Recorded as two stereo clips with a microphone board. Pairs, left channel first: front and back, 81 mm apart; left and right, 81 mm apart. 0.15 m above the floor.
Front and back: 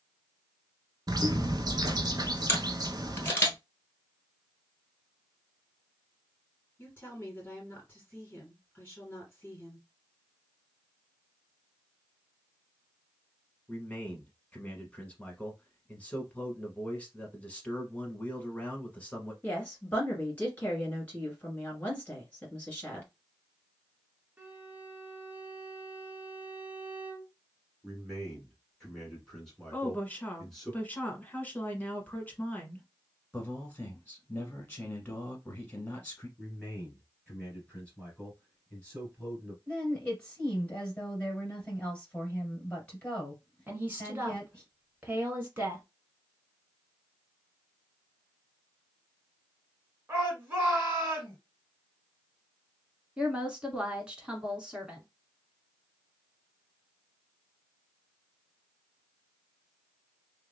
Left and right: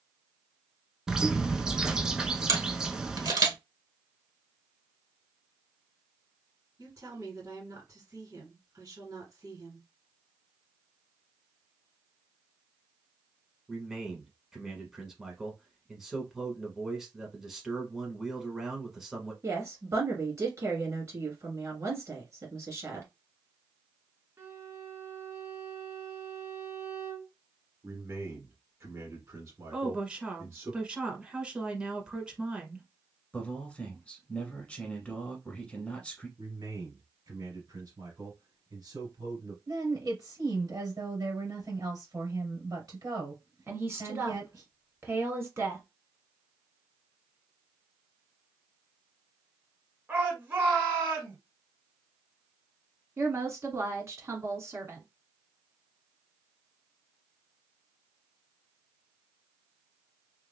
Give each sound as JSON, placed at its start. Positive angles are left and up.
{"t": 1.1, "sound": "a bird", "azimuth_deg": -170, "distance_m": 0.5}
{"t": 2.5, "sound": "a camera shutter", "azimuth_deg": -60, "distance_m": 1.3}
{"t": 6.8, "sound": "a woman speaking", "azimuth_deg": -60, "distance_m": 2.5}
{"t": 13.7, "sound": "a man speaking", "azimuth_deg": -15, "distance_m": 1.1}
{"t": 19.4, "sound": "a woman speaking", "azimuth_deg": -65, "distance_m": 1.9}
{"t": 24.4, "sound": "a violin", "azimuth_deg": -125, "distance_m": 1.1}
{"t": 27.8, "sound": "a man speaking", "azimuth_deg": -85, "distance_m": 2.0}
{"t": 29.7, "sound": "a woman speaking", "azimuth_deg": -25, "distance_m": 1.1}
{"t": 33.3, "sound": "a man speaking", "azimuth_deg": 30, "distance_m": 1.1}
{"t": 36.4, "sound": "a man speaking", "azimuth_deg": -70, "distance_m": 2.0}
{"t": 39.7, "sound": "a woman speaking", "azimuth_deg": -70, "distance_m": 2.0}
{"t": 43.7, "sound": "a woman speaking", "azimuth_deg": -125, "distance_m": 1.5}
{"t": 50.1, "sound": "a shout", "azimuth_deg": -135, "distance_m": 1.5}
{"t": 53.2, "sound": "a woman speaking", "azimuth_deg": -110, "distance_m": 1.3}